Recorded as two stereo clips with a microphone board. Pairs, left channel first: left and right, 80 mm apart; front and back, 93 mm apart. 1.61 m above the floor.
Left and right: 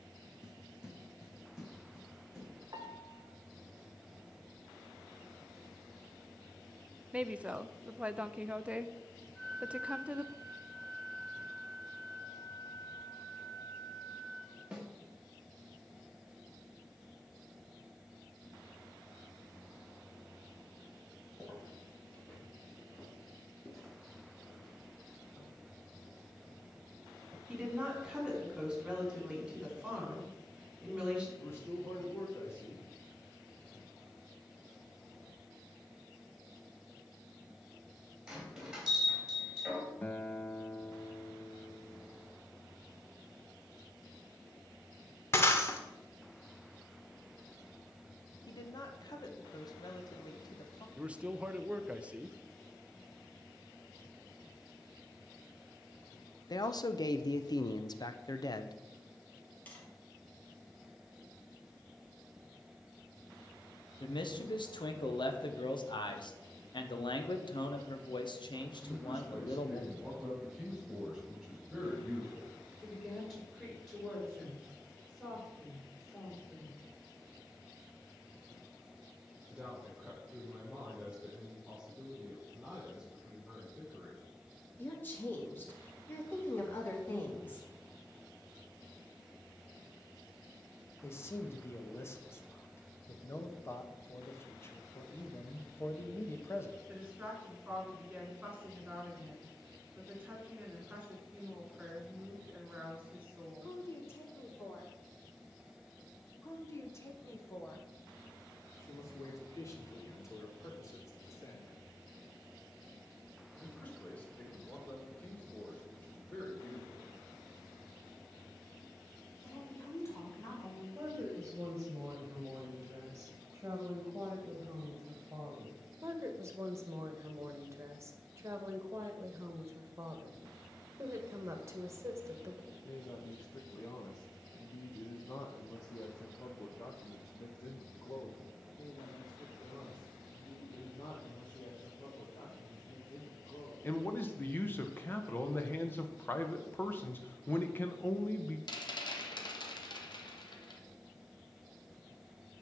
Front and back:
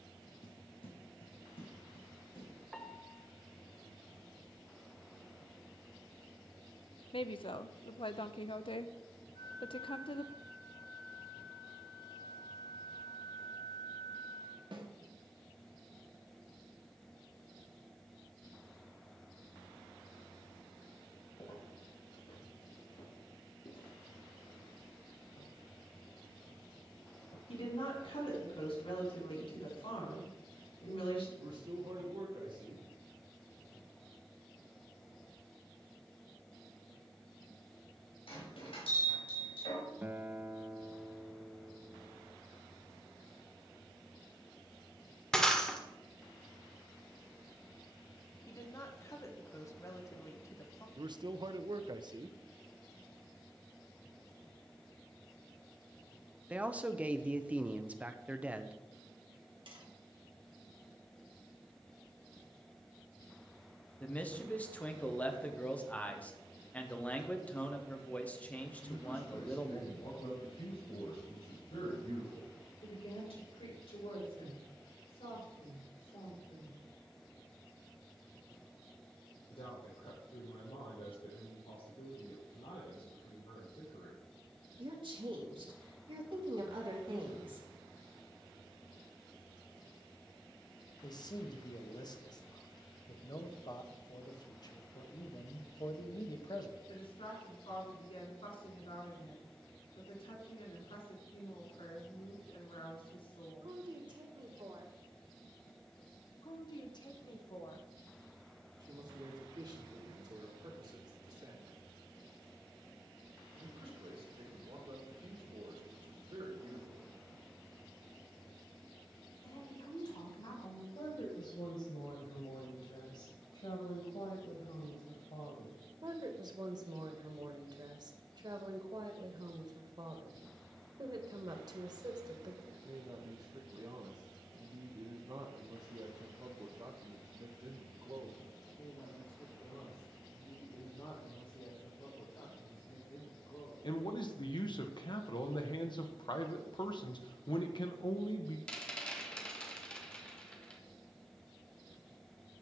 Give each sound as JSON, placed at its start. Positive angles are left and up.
{"t": 0.4, "sound": "footsteps", "azimuth_deg": -10, "distance_m": 5.0}
{"t": 2.7, "sound": "a piano", "azimuth_deg": -85, "distance_m": 1.2}
{"t": 7.1, "sound": "a woman speaking", "azimuth_deg": -15, "distance_m": 0.6}
{"t": 9.3, "sound": "a flute", "azimuth_deg": 15, "distance_m": 6.0}
{"t": 14.7, "sound": "a snare drum", "azimuth_deg": -165, "distance_m": 1.7}
{"t": 21.4, "sound": "footsteps", "azimuth_deg": 25, "distance_m": 3.0}
{"t": 27.5, "sound": "a woman speaking", "azimuth_deg": -5, "distance_m": 5.0}
{"t": 31.4, "sound": "a man speaking", "azimuth_deg": 150, "distance_m": 2.0}
{"t": 38.3, "sound": "a bell", "azimuth_deg": -5, "distance_m": 4.0}
{"t": 40.0, "sound": "a guitar", "azimuth_deg": 130, "distance_m": 0.7}
{"t": 45.3, "sound": "breaking glass", "azimuth_deg": 75, "distance_m": 1.4}
{"t": 48.5, "sound": "a woman speaking", "azimuth_deg": 55, "distance_m": 1.6}
{"t": 51.0, "sound": "a man speaking", "azimuth_deg": -160, "distance_m": 0.7}
{"t": 56.5, "sound": "a man speaking", "azimuth_deg": 105, "distance_m": 0.8}
{"t": 59.7, "sound": "tapping", "azimuth_deg": 160, "distance_m": 2.0}
{"t": 64.0, "sound": "a man speaking", "azimuth_deg": 75, "distance_m": 1.4}
{"t": 68.8, "sound": "a man speaking", "azimuth_deg": 0, "distance_m": 5.0}
{"t": 72.8, "sound": "a woman speaking", "azimuth_deg": 5, "distance_m": 6.0}
{"t": 79.5, "sound": "a man speaking", "azimuth_deg": -10, "distance_m": 5.0}
{"t": 84.8, "sound": "a woman speaking", "azimuth_deg": 155, "distance_m": 3.0}
{"t": 91.0, "sound": "a man speaking", "azimuth_deg": 35, "distance_m": 1.3}
{"t": 96.9, "sound": "a woman speaking", "azimuth_deg": -15, "distance_m": 3.5}
{"t": 103.6, "sound": "a woman speaking", "azimuth_deg": 150, "distance_m": 3.0}
{"t": 106.4, "sound": "a woman speaking", "azimuth_deg": 35, "distance_m": 1.8}
{"t": 108.8, "sound": "a man speaking", "azimuth_deg": 140, "distance_m": 3.5}
{"t": 113.5, "sound": "a man speaking", "azimuth_deg": 160, "distance_m": 3.0}
{"t": 119.4, "sound": "a woman speaking", "azimuth_deg": 30, "distance_m": 5.5}
{"t": 121.0, "sound": "a woman speaking", "azimuth_deg": -20, "distance_m": 2.0}
{"t": 126.0, "sound": "a woman speaking", "azimuth_deg": -140, "distance_m": 1.5}
{"t": 132.7, "sound": "a man speaking", "azimuth_deg": 140, "distance_m": 1.2}
{"t": 138.6, "sound": "a man speaking", "azimuth_deg": 55, "distance_m": 2.5}
{"t": 143.8, "sound": "a man speaking", "azimuth_deg": 25, "distance_m": 1.2}
{"t": 148.7, "sound": "a rattle", "azimuth_deg": 75, "distance_m": 1.5}